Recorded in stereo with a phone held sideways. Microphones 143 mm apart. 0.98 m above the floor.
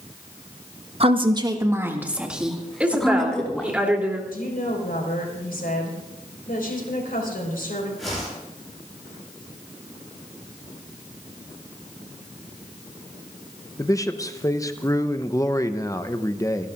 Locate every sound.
1.0 s a woman speaking: 40° right (ahead or behind), 1.2 m; by 3.7 s 10° left (ahead or behind), 3 m
2.8 s a woman speaking: 10° right (ahead or behind), 3 m
4.3 s a woman speaking: 85° left, 4 m
8.0 s a whoosh: centre (ahead or behind), 9.5 m
13.8 s a man speaking: 25° left (ahead or behind), 0.6 m